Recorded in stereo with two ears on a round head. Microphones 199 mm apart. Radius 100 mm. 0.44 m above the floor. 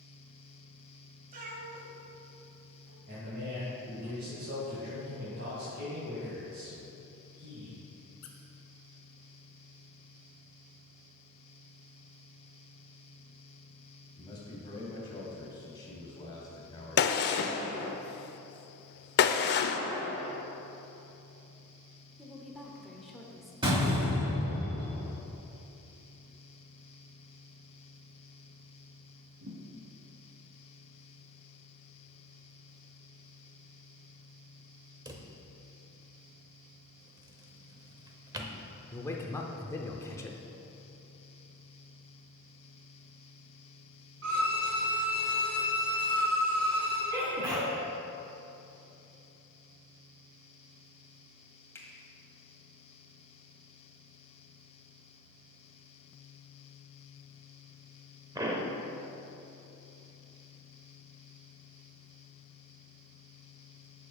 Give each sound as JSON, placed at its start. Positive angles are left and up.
{"t": 1.3, "sound": "a cat meowing", "side_deg": -35, "distance_m": 1.1}
{"t": 3.1, "sound": "a man speaking", "side_deg": -50, "distance_m": 2.5}
{"t": 8.2, "sound": "a squeak", "side_deg": 85, "distance_m": 1.2}
{"t": 14.2, "sound": "a man speaking", "side_deg": 20, "distance_m": 2.5}
{"t": 17.0, "sound": "a gunshot", "side_deg": 50, "distance_m": 0.5}
{"t": 22.2, "sound": "a woman speaking", "side_deg": 0, "distance_m": 1.2}
{"t": 23.6, "sound": "a door slam", "side_deg": -25, "distance_m": 2.0}
{"t": 29.4, "sound": "a thud", "side_deg": -75, "distance_m": 2.5}
{"t": 35.0, "sound": "a drawer", "side_deg": -15, "distance_m": 0.8}
{"t": 38.9, "sound": "a man speaking", "side_deg": 15, "distance_m": 0.7}
{"t": 44.2, "sound": "a violin", "side_deg": -70, "distance_m": 2.5}
{"t": 47.1, "sound": "a sneeze", "side_deg": -15, "distance_m": 1.4}
{"t": 51.8, "sound": "a finger snap", "side_deg": 10, "distance_m": 1.6}
{"t": 58.4, "sound": "a pop", "side_deg": -15, "distance_m": 0.9}